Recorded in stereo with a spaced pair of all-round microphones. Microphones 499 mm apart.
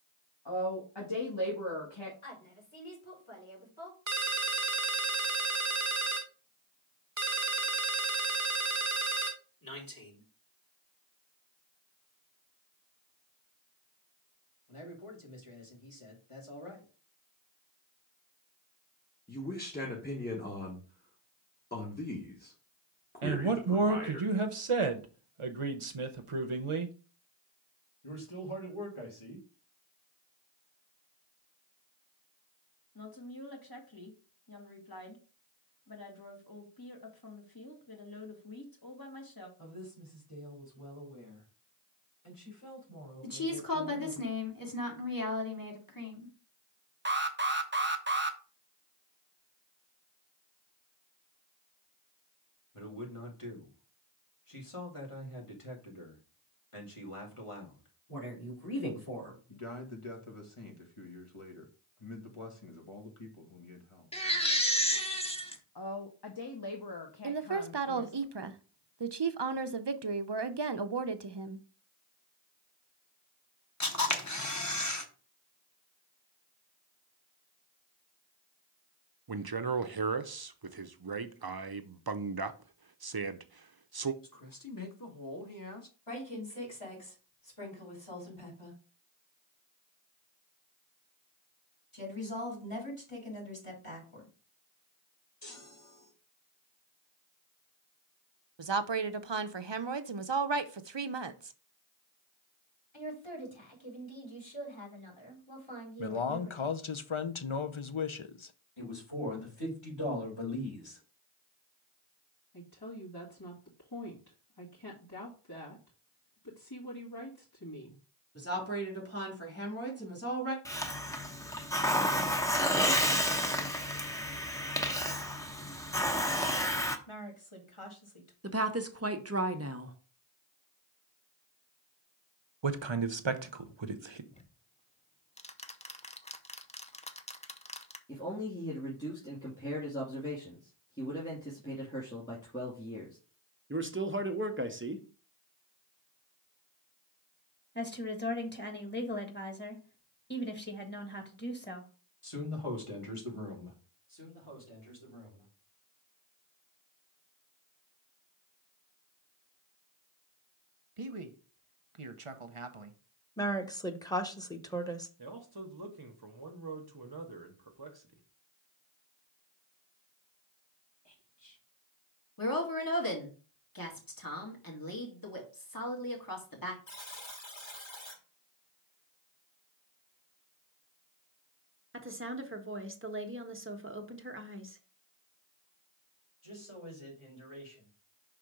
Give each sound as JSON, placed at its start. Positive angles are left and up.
{"t": 0.5, "sound": "a woman speaking", "side_deg": 50, "distance_m": 2.0}
{"t": 2.2, "sound": "a woman speaking", "side_deg": 65, "distance_m": 4.5}
{"t": 4.1, "sound": "a ringtone", "side_deg": -35, "distance_m": 0.6}
{"t": 9.6, "sound": "a man speaking", "side_deg": 40, "distance_m": 2.5}
{"t": 14.7, "sound": "a man speaking", "side_deg": 85, "distance_m": 2.5}
{"t": 19.3, "sound": "a man speaking", "side_deg": 20, "distance_m": 1.4}
{"t": 23.2, "sound": "a man speaking", "side_deg": -75, "distance_m": 0.7}
{"t": 28.0, "sound": "a man speaking", "side_deg": 75, "distance_m": 2.0}
{"t": 33.0, "sound": "a woman speaking", "side_deg": 45, "distance_m": 2.0}
{"t": 39.6, "sound": "a woman speaking", "side_deg": 35, "distance_m": 3.5}
{"t": 43.2, "sound": "a woman speaking", "side_deg": 40, "distance_m": 2.0}
{"t": 47.0, "sound": "an alarm", "side_deg": -20, "distance_m": 0.8}
{"t": 52.7, "sound": "a man speaking", "side_deg": 85, "distance_m": 2.0}
{"t": 58.1, "sound": "a woman speaking", "side_deg": 45, "distance_m": 3.0}
{"t": 59.5, "sound": "a man speaking", "side_deg": 75, "distance_m": 1.9}
{"t": 64.1, "sound": "a baby crying", "side_deg": 10, "distance_m": 0.9}
{"t": 65.8, "sound": "a woman speaking", "side_deg": 50, "distance_m": 0.8}
{"t": 67.2, "sound": "a woman speaking", "side_deg": -55, "distance_m": 0.6}
{"t": 73.8, "sound": "a camera shutter", "side_deg": 35, "distance_m": 1.0}
{"t": 79.3, "sound": "a man speaking", "side_deg": -45, "distance_m": 0.6}
{"t": 84.2, "sound": "a man speaking", "side_deg": 40, "distance_m": 1.6}
{"t": 86.1, "sound": "a woman speaking", "side_deg": 70, "distance_m": 4.5}
{"t": 91.9, "sound": "a woman speaking", "side_deg": 70, "distance_m": 4.5}
{"t": 95.4, "sound": "a chime", "side_deg": 55, "distance_m": 4.0}
{"t": 98.6, "sound": "a woman speaking", "side_deg": -55, "distance_m": 0.7}
{"t": 102.9, "sound": "a woman speaking", "side_deg": 60, "distance_m": 4.5}
{"t": 106.0, "sound": "a man speaking", "side_deg": 65, "distance_m": 0.7}
{"t": 108.8, "sound": "a man speaking", "side_deg": 60, "distance_m": 4.0}
{"t": 112.5, "sound": "a woman speaking", "side_deg": 50, "distance_m": 2.0}
{"t": 118.3, "sound": "a woman speaking", "side_deg": 25, "distance_m": 3.0}
{"t": 120.7, "sound": "a hiss", "side_deg": 5, "distance_m": 0.8}
{"t": 127.1, "sound": "a woman speaking", "side_deg": 70, "distance_m": 2.0}
{"t": 128.4, "sound": "a woman speaking", "side_deg": -30, "distance_m": 0.8}
{"t": 132.6, "sound": "a man speaking", "side_deg": -60, "distance_m": 0.8}
{"t": 134.3, "sound": "ticking", "side_deg": 15, "distance_m": 0.6}
{"t": 138.1, "sound": "a man speaking", "side_deg": 20, "distance_m": 2.5}
{"t": 143.7, "sound": "a man speaking", "side_deg": -25, "distance_m": 0.9}
{"t": 147.8, "sound": "a woman speaking", "side_deg": 20, "distance_m": 1.6}
{"t": 152.2, "sound": "a man speaking", "side_deg": 80, "distance_m": 2.5}
{"t": 154.1, "sound": "a man speaking", "side_deg": 55, "distance_m": 4.0}
{"t": 161.0, "sound": "a man speaking", "side_deg": -75, "distance_m": 0.9}
{"t": 163.4, "sound": "a woman speaking", "side_deg": 5, "distance_m": 0.9}
{"t": 165.2, "sound": "a man speaking", "side_deg": -45, "distance_m": 1.0}
{"t": 171.1, "sound": "whispering", "side_deg": 55, "distance_m": 2.5}
{"t": 172.4, "sound": "a woman speaking", "side_deg": 40, "distance_m": 2.0}
{"t": 176.9, "sound": "a buzzer", "side_deg": 60, "distance_m": 1.7}
{"t": 181.9, "sound": "a woman speaking", "side_deg": -25, "distance_m": 1.0}
{"t": 186.4, "sound": "a man speaking", "side_deg": 70, "distance_m": 4.0}